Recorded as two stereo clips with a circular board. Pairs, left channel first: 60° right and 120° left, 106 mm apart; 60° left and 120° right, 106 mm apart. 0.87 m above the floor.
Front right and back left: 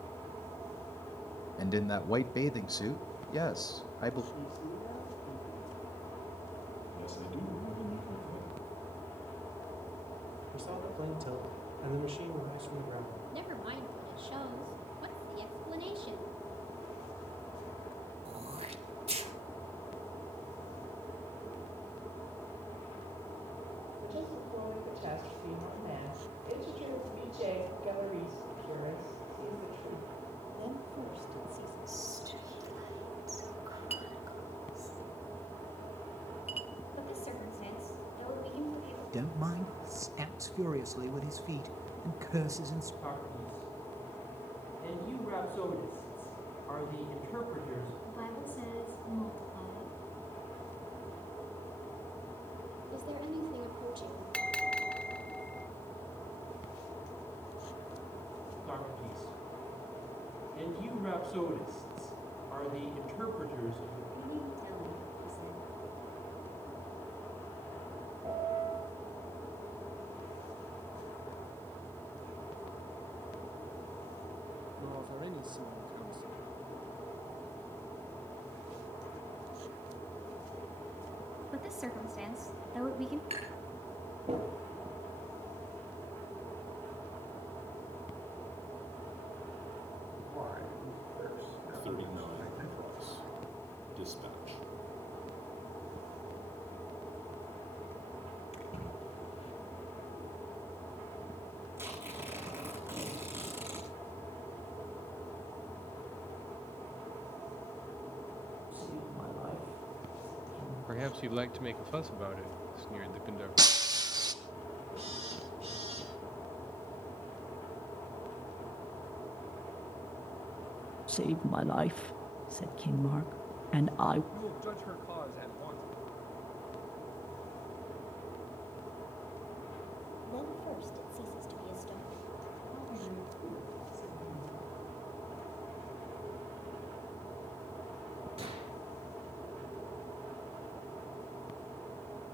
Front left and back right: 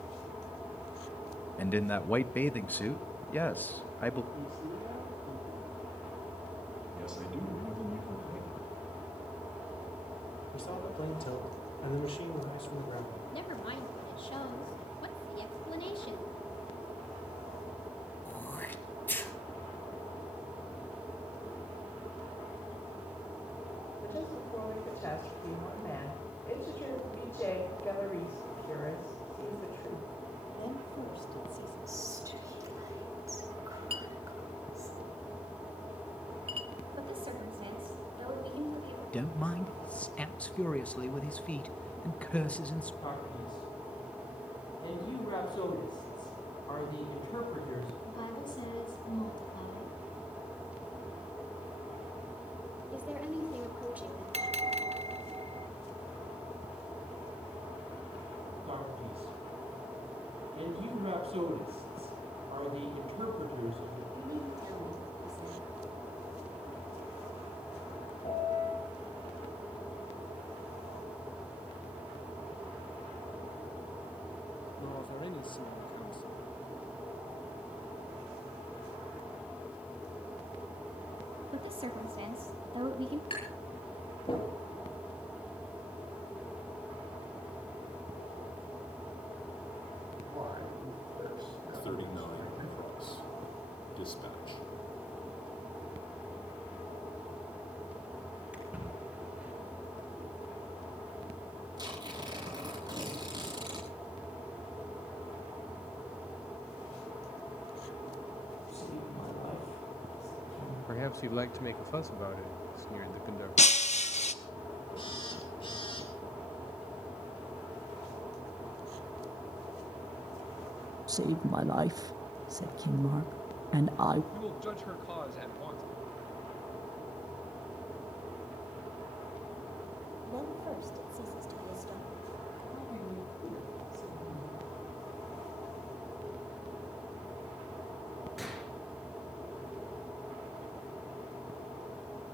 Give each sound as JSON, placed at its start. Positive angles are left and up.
{"t": 1.6, "sound": "a man speaking", "azimuth_deg": -10, "distance_m": 0.7}
{"t": 4.3, "sound": "a man speaking", "azimuth_deg": -80, "distance_m": 2.5}
{"t": 6.9, "sound": "a man speaking", "azimuth_deg": -35, "distance_m": 7.0}
{"t": 10.5, "sound": "a man speaking", "azimuth_deg": 90, "distance_m": 3.0}
{"t": 13.3, "sound": "a woman speaking", "azimuth_deg": 90, "distance_m": 1.9}
{"t": 18.2, "sound": "throat clearing", "azimuth_deg": 130, "distance_m": 1.4}
{"t": 24.0, "sound": "a woman speaking", "azimuth_deg": 130, "distance_m": 3.5}
{"t": 30.5, "sound": "a woman speaking", "azimuth_deg": 95, "distance_m": 2.5}
{"t": 31.9, "sound": "whispering", "azimuth_deg": 180, "distance_m": 8.0}
{"t": 33.9, "sound": "a clink", "azimuth_deg": -85, "distance_m": 0.9}
{"t": 37.0, "sound": "a woman speaking", "azimuth_deg": -80, "distance_m": 5.0}
{"t": 39.1, "sound": "a man speaking", "azimuth_deg": 125, "distance_m": 0.8}
{"t": 43.0, "sound": "a man speaking", "azimuth_deg": 10, "distance_m": 8.0}
{"t": 48.1, "sound": "a woman speaking", "azimuth_deg": 15, "distance_m": 6.5}
{"t": 52.9, "sound": "a woman speaking", "azimuth_deg": 165, "distance_m": 2.5}
{"t": 54.3, "sound": "a bell", "azimuth_deg": -140, "distance_m": 0.6}
{"t": 58.7, "sound": "a man speaking", "azimuth_deg": -145, "distance_m": 7.0}
{"t": 64.1, "sound": "a woman speaking", "azimuth_deg": -175, "distance_m": 8.5}
{"t": 68.2, "sound": "a piano", "azimuth_deg": 75, "distance_m": 8.5}
{"t": 74.8, "sound": "a man speaking", "azimuth_deg": 85, "distance_m": 0.9}
{"t": 81.5, "sound": "a woman speaking", "azimuth_deg": -155, "distance_m": 1.9}
{"t": 83.3, "sound": "tapping", "azimuth_deg": 100, "distance_m": 9.0}
{"t": 90.1, "sound": "a man speaking", "azimuth_deg": -170, "distance_m": 9.0}
{"t": 91.7, "sound": "a man speaking", "azimuth_deg": 100, "distance_m": 2.0}
{"t": 98.5, "sound": "a splash", "azimuth_deg": -40, "distance_m": 7.5}
{"t": 101.8, "sound": "tearing paper", "azimuth_deg": -170, "distance_m": 8.5}
{"t": 108.7, "sound": "a woman speaking", "azimuth_deg": 45, "distance_m": 10.0}
{"t": 110.9, "sound": "a man speaking", "azimuth_deg": 50, "distance_m": 0.5}
{"t": 113.6, "sound": "breaking glass", "azimuth_deg": 65, "distance_m": 0.8}
{"t": 115.0, "sound": "a phone buzzing", "azimuth_deg": 100, "distance_m": 4.0}
{"t": 121.1, "sound": "a woman speaking", "azimuth_deg": -130, "distance_m": 0.5}
{"t": 124.3, "sound": "a man speaking", "azimuth_deg": -20, "distance_m": 1.0}
{"t": 130.3, "sound": "a woman speaking", "azimuth_deg": -65, "distance_m": 2.5}
{"t": 132.7, "sound": "a woman speaking", "azimuth_deg": 5, "distance_m": 7.5}
{"t": 138.4, "sound": "a gunshot", "azimuth_deg": 150, "distance_m": 4.0}